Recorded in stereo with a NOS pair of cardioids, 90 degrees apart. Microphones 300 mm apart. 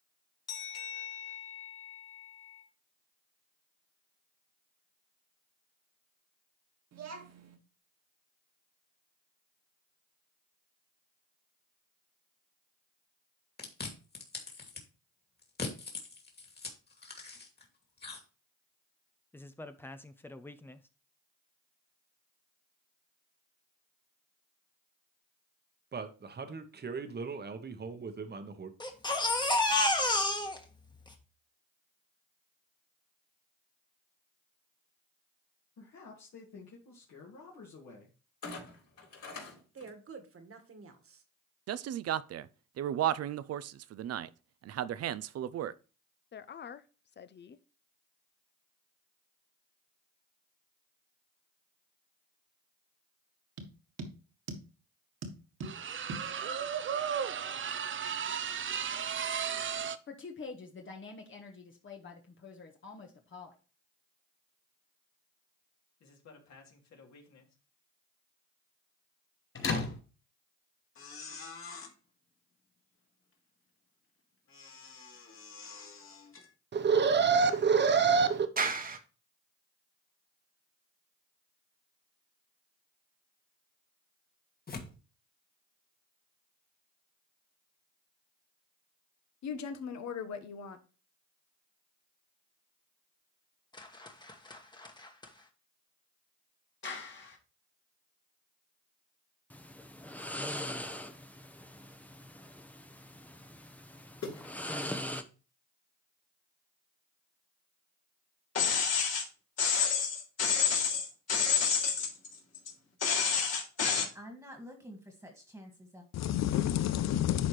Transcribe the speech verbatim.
Yes. This is but a passing fit of weakness. But the hunter carried little Albie home with him on the horse. Perhaps they think it will scare robbers away. They are good for nothing else. Just as he got there, they were watering the horses for the night and had their hands full of work. There are, said he. For two pages, the dynamic energy displayed by the composer is almost appalling. This is but a passing fit of weakness. You gentlemen order what you want. I'm not looking for such chances up.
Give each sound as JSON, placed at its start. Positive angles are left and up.
{"t": 0.5, "sound": "a bell", "azimuth_deg": 55, "distance_m": 3.5}
{"t": 6.9, "sound": "a child speaking", "azimuth_deg": -65, "distance_m": 1.8}
{"t": 13.6, "sound": "chewing", "azimuth_deg": 35, "distance_m": 2.5}
{"t": 19.3, "sound": "a man speaking", "azimuth_deg": 5, "distance_m": 0.5}
{"t": 25.9, "sound": "a man speaking", "azimuth_deg": -35, "distance_m": 1.1}
{"t": 28.8, "sound": "a baby crying", "azimuth_deg": 15, "distance_m": 1.5}
{"t": 35.8, "sound": "a man speaking", "azimuth_deg": 60, "distance_m": 2.0}
{"t": 38.4, "sound": "a clunk", "azimuth_deg": 55, "distance_m": 4.5}
{"t": 39.8, "sound": "a woman speaking", "azimuth_deg": -45, "distance_m": 1.7}
{"t": 41.7, "sound": "a man speaking", "azimuth_deg": -55, "distance_m": 0.5}
{"t": 46.3, "sound": "a woman speaking", "azimuth_deg": 35, "distance_m": 0.6}
{"t": 53.6, "sound": "tapping", "azimuth_deg": -60, "distance_m": 1.6}
{"t": 55.6, "sound": "a splash", "azimuth_deg": -40, "distance_m": 0.6}
{"t": 60.1, "sound": "a woman speaking", "azimuth_deg": 45, "distance_m": 1.3}
{"t": 66.0, "sound": "a man speaking", "azimuth_deg": 65, "distance_m": 2.5}
{"t": 69.5, "sound": "a door slam", "azimuth_deg": 45, "distance_m": 5.0}
{"t": 71.0, "sound": "a squeak", "azimuth_deg": 45, "distance_m": 2.5}
{"t": 76.7, "sound": "an alarm", "azimuth_deg": -40, "distance_m": 0.8}
{"t": 78.6, "sound": "a clap", "azimuth_deg": -30, "distance_m": 1.1}
{"t": 84.7, "sound": "tearing paper", "azimuth_deg": 30, "distance_m": 1.7}
{"t": 89.4, "sound": "a woman speaking", "azimuth_deg": 65, "distance_m": 1.2}
{"t": 93.7, "sound": "a whoosh", "azimuth_deg": 15, "distance_m": 1.3}
{"t": 96.8, "sound": "a clap", "azimuth_deg": 40, "distance_m": 2.0}
{"t": 99.5, "sound": "snoring", "azimuth_deg": 5, "distance_m": 0.9}
{"t": 104.2, "sound": "a splash", "azimuth_deg": 65, "distance_m": 3.0}
{"t": 108.5, "sound": "breaking glass", "azimuth_deg": 55, "distance_m": 3.5}
{"t": 114.2, "sound": "a woman speaking", "azimuth_deg": -10, "distance_m": 1.8}
{"t": 116.1, "sound": "a crack", "azimuth_deg": 60, "distance_m": 0.5}